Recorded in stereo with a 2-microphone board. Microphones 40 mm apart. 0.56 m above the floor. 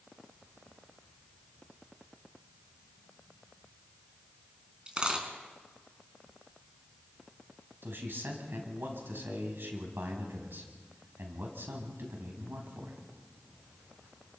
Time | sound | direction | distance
4.9 | a dropped coin | 20° right (ahead or behind) | 3 m
7.8 | a man speaking | 60° right (ahead or behind) | 4.5 m